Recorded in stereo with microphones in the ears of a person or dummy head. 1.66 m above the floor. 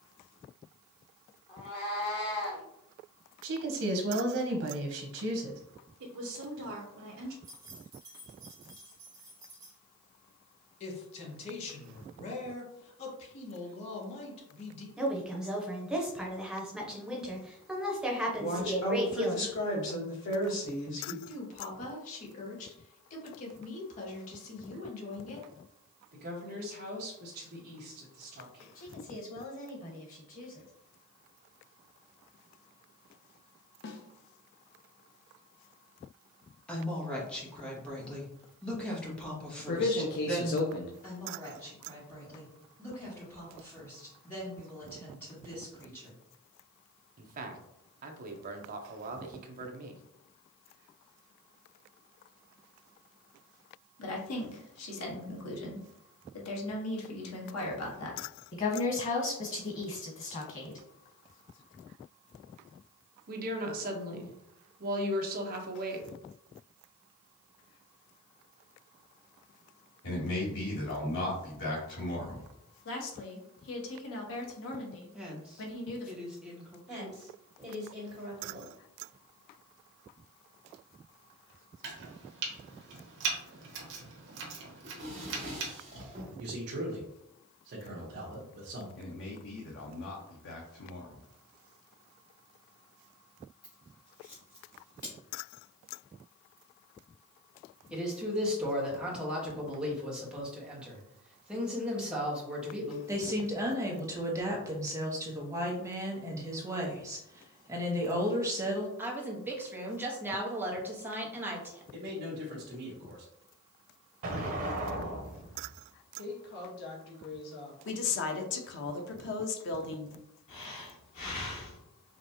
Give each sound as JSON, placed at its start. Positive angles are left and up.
{"t": 1.5, "sound": "a cat meowing", "side_deg": 30, "distance_m": 1.5}
{"t": 3.4, "sound": "a woman speaking", "side_deg": -70, "distance_m": 1.1}
{"t": 6.0, "sound": "a woman speaking", "side_deg": -75, "distance_m": 1.0}
{"t": 7.4, "sound": "keys jangling", "side_deg": -20, "distance_m": 1.4}
{"t": 10.8, "sound": "a man speaking", "side_deg": 35, "distance_m": 1.6}
{"t": 15.0, "sound": "a woman speaking", "side_deg": -5, "distance_m": 0.7}
{"t": 18.4, "sound": "a woman speaking", "side_deg": 70, "distance_m": 2.5}
{"t": 21.3, "sound": "a woman speaking", "side_deg": 45, "distance_m": 1.6}
{"t": 26.1, "sound": "a woman speaking", "side_deg": -45, "distance_m": 1.4}
{"t": 28.8, "sound": "a woman speaking", "side_deg": 45, "distance_m": 1.3}
{"t": 33.8, "sound": "a snare drum", "side_deg": 60, "distance_m": 0.8}
{"t": 36.7, "sound": "a woman speaking", "side_deg": 5, "distance_m": 1.2}
{"t": 39.6, "sound": "a man speaking", "side_deg": 55, "distance_m": 0.7}
{"t": 41.0, "sound": "a woman speaking", "side_deg": 10, "distance_m": 2.0}
{"t": 47.2, "sound": "a man speaking", "side_deg": -50, "distance_m": 0.9}
{"t": 54.0, "sound": "a woman speaking", "side_deg": 90, "distance_m": 1.5}
{"t": 58.5, "sound": "a woman speaking", "side_deg": 40, "distance_m": 1.4}
{"t": 63.3, "sound": "a woman speaking", "side_deg": -50, "distance_m": 1.1}
{"t": 70.0, "sound": "a man speaking", "side_deg": 65, "distance_m": 2.5}
{"t": 72.8, "sound": "a woman speaking", "side_deg": 75, "distance_m": 1.5}
{"t": 75.1, "sound": "a woman speaking", "side_deg": -5, "distance_m": 1.8}
{"t": 76.9, "sound": "a woman speaking", "side_deg": -10, "distance_m": 2.5}
{"t": 81.8, "sound": "chopping", "side_deg": -65, "distance_m": 1.2}
{"t": 84.8, "sound": "a drawer", "side_deg": -35, "distance_m": 2.0}
{"t": 86.4, "sound": "a man speaking", "side_deg": -60, "distance_m": 1.2}
{"t": 89.0, "sound": "a man speaking", "side_deg": 75, "distance_m": 0.9}
{"t": 93.6, "sound": "scissors", "side_deg": 15, "distance_m": 1.1}
{"t": 97.9, "sound": "a man speaking", "side_deg": -5, "distance_m": 1.6}
{"t": 103.1, "sound": "a woman speaking", "side_deg": -20, "distance_m": 1.2}
{"t": 109.0, "sound": "a woman speaking", "side_deg": -15, "distance_m": 1.2}
{"t": 111.9, "sound": "a man speaking", "side_deg": -50, "distance_m": 1.5}
{"t": 114.2, "sound": "an explosion", "side_deg": -40, "distance_m": 0.8}
{"t": 116.2, "sound": "a woman speaking", "side_deg": 60, "distance_m": 1.7}
{"t": 117.8, "sound": "a woman speaking", "side_deg": 60, "distance_m": 0.8}
{"t": 120.5, "sound": "breathing", "side_deg": 30, "distance_m": 1.1}